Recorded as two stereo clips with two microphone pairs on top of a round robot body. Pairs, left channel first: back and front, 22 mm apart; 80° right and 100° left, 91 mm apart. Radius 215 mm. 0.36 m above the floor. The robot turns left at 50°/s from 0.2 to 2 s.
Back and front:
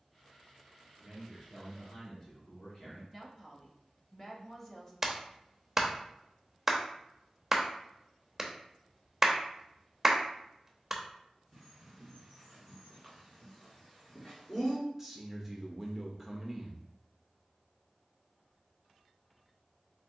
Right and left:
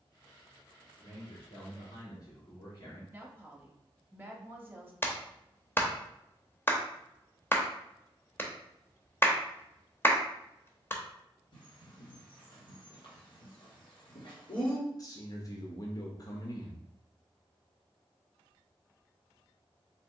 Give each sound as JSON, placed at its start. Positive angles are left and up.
{"t": 1.0, "sound": "a man speaking", "azimuth_deg": -70, "distance_m": 1.7}
{"t": 3.1, "sound": "a woman speaking", "azimuth_deg": 115, "distance_m": 1.3}
{"t": 5.0, "sound": "a clap", "azimuth_deg": -40, "distance_m": 1.0}
{"t": 11.5, "sound": "a bird", "azimuth_deg": -115, "distance_m": 1.6}
{"t": 15.0, "sound": "a man speaking", "azimuth_deg": -75, "distance_m": 0.9}